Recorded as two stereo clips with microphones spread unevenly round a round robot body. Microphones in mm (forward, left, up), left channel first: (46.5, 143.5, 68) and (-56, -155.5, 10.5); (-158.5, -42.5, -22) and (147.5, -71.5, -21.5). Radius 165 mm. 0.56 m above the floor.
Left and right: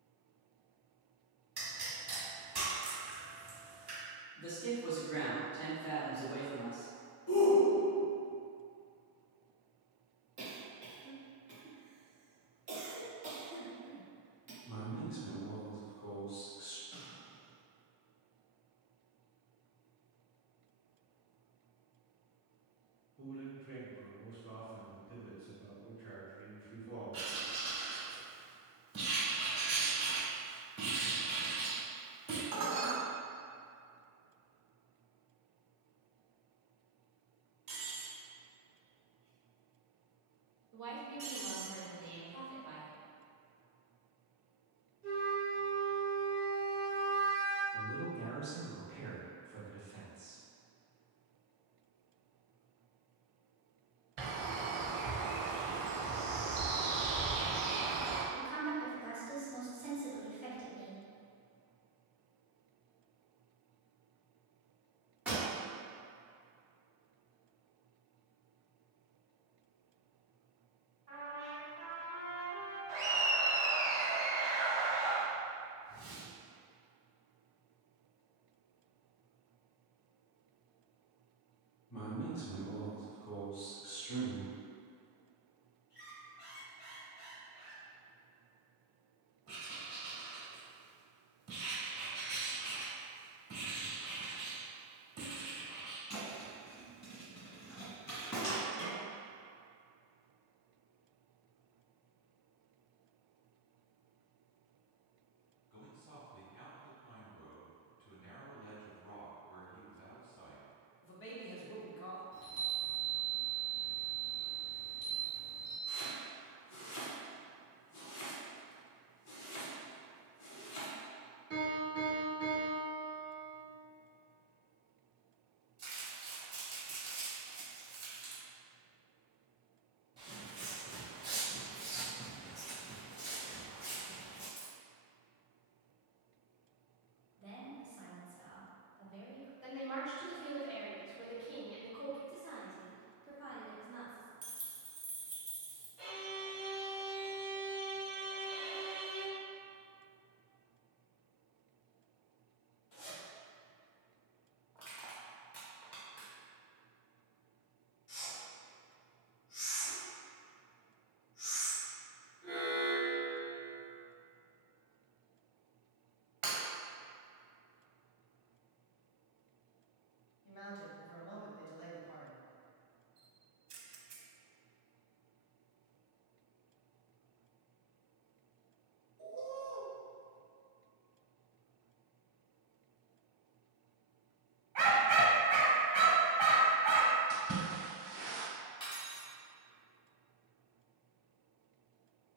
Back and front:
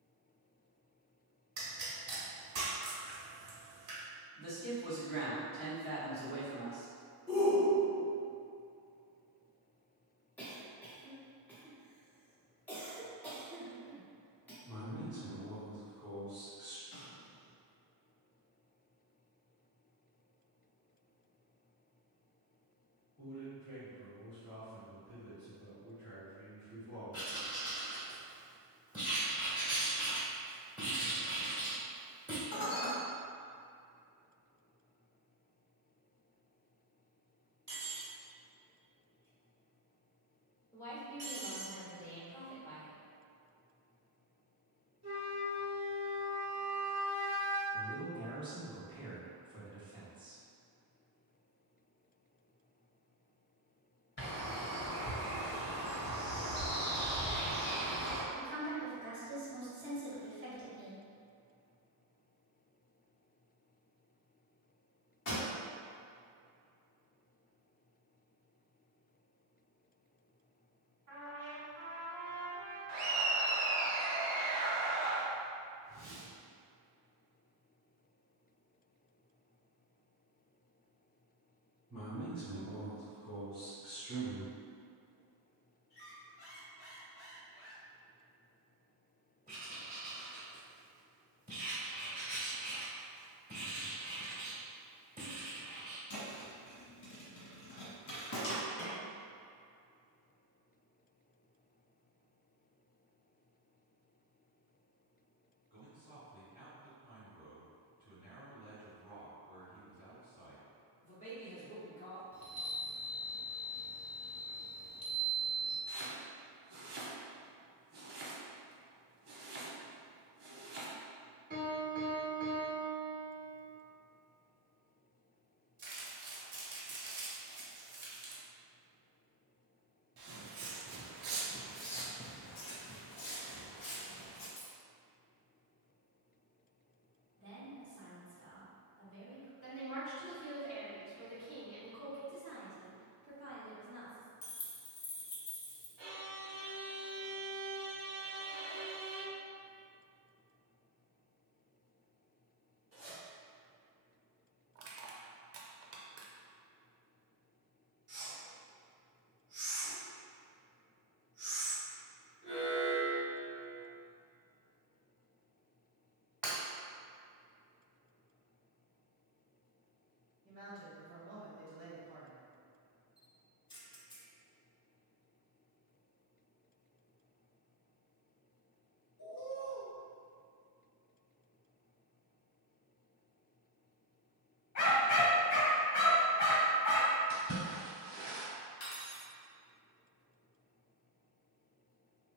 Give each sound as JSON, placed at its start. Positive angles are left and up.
{"t": 1.6, "sound": "a pop", "azimuth_deg": -40, "distance_m": 1.5}
{"t": 4.4, "sound": "a man speaking", "azimuth_deg": 170, "distance_m": 1.3}
{"t": 7.3, "sound": "a shout", "azimuth_deg": 65, "distance_m": 0.8}
{"t": 10.4, "sound": "a cough", "azimuth_deg": -105, "distance_m": 0.8}
{"t": 14.7, "sound": "a man speaking", "azimuth_deg": 65, "distance_m": 0.8}
{"t": 16.9, "sound": "an explosion", "azimuth_deg": 145, "distance_m": 0.7}
{"t": 23.2, "sound": "a man speaking", "azimuth_deg": -120, "distance_m": 1.5}
{"t": 27.1, "sound": "writing", "azimuth_deg": -90, "distance_m": 1.7}
{"t": 32.5, "sound": "dishes clattering", "azimuth_deg": -135, "distance_m": 1.0}
{"t": 37.7, "sound": "cutlery clinking", "azimuth_deg": -85, "distance_m": 1.3}
{"t": 40.7, "sound": "a woman speaking", "azimuth_deg": -105, "distance_m": 1.1}
{"t": 45.0, "sound": "a flute", "azimuth_deg": -65, "distance_m": 1.4}
{"t": 47.7, "sound": "a man speaking", "azimuth_deg": -75, "distance_m": 1.0}
{"t": 54.2, "sound": "a bird", "azimuth_deg": -125, "distance_m": 1.0}
{"t": 58.3, "sound": "a woman speaking", "azimuth_deg": -40, "distance_m": 1.2}
{"t": 65.2, "sound": "a pop", "azimuth_deg": 175, "distance_m": 0.9}
{"t": 71.1, "sound": "a trumpet", "azimuth_deg": -45, "distance_m": 1.5}
{"t": 72.9, "sound": "laughter", "azimuth_deg": -35, "distance_m": 1.2}
{"t": 75.8, "sound": "a whoosh", "azimuth_deg": -100, "distance_m": 1.8}
{"t": 81.9, "sound": "a man speaking", "azimuth_deg": 85, "distance_m": 1.2}
{"t": 85.9, "sound": "a squeak", "azimuth_deg": 135, "distance_m": 0.9}
{"t": 89.5, "sound": "writing", "azimuth_deg": -70, "distance_m": 1.4}
{"t": 96.1, "sound": "a thud", "azimuth_deg": 150, "distance_m": 1.5}
{"t": 98.8, "sound": "a snare drum", "azimuth_deg": -105, "distance_m": 1.9}
{"t": 105.7, "sound": "a man speaking", "azimuth_deg": 90, "distance_m": 1.5}
{"t": 111.0, "sound": "a man speaking", "azimuth_deg": 120, "distance_m": 0.7}
{"t": 112.3, "sound": "a chime", "azimuth_deg": -100, "distance_m": 1.8}
{"t": 115.9, "sound": "chopping", "azimuth_deg": 50, "distance_m": 0.5}
{"t": 121.5, "sound": "a piano", "azimuth_deg": -65, "distance_m": 1.3}
{"t": 125.8, "sound": "crumpling", "azimuth_deg": -60, "distance_m": 1.2}
{"t": 130.2, "sound": "footsteps", "azimuth_deg": -30, "distance_m": 1.0}
{"t": 134.6, "sound": "a dropped coin", "azimuth_deg": 135, "distance_m": 0.9}
{"t": 137.4, "sound": "a woman speaking", "azimuth_deg": -50, "distance_m": 1.3}
{"t": 139.6, "sound": "a woman speaking", "azimuth_deg": 180, "distance_m": 1.4}
{"t": 142.3, "sound": "a woman speaking", "azimuth_deg": -20, "distance_m": 0.8}
{"t": 144.4, "sound": "keys jangling", "azimuth_deg": -170, "distance_m": 0.7}
{"t": 146.0, "sound": "a violin", "azimuth_deg": -25, "distance_m": 1.0}
{"t": 152.9, "sound": "a zipper", "azimuth_deg": 80, "distance_m": 1.2}
{"t": 154.8, "sound": "crushing", "azimuth_deg": -15, "distance_m": 0.6}
{"t": 158.1, "sound": "a whoosh", "azimuth_deg": 20, "distance_m": 0.9}
{"t": 162.4, "sound": "an alarm", "azimuth_deg": 135, "distance_m": 2.0}
{"t": 166.4, "sound": "breaking glass", "azimuth_deg": -100, "distance_m": 1.5}
{"t": 170.4, "sound": "a man speaking", "azimuth_deg": 50, "distance_m": 0.9}
{"t": 173.2, "sound": "a camera shutter", "azimuth_deg": -110, "distance_m": 0.5}
{"t": 179.2, "sound": "a bird", "azimuth_deg": -145, "distance_m": 0.8}
{"t": 184.8, "sound": "a dog barking", "azimuth_deg": -145, "distance_m": 0.9}
{"t": 187.3, "sound": "a splash", "azimuth_deg": -85, "distance_m": 1.7}
{"t": 188.8, "sound": "cutlery clinking", "azimuth_deg": 150, "distance_m": 0.7}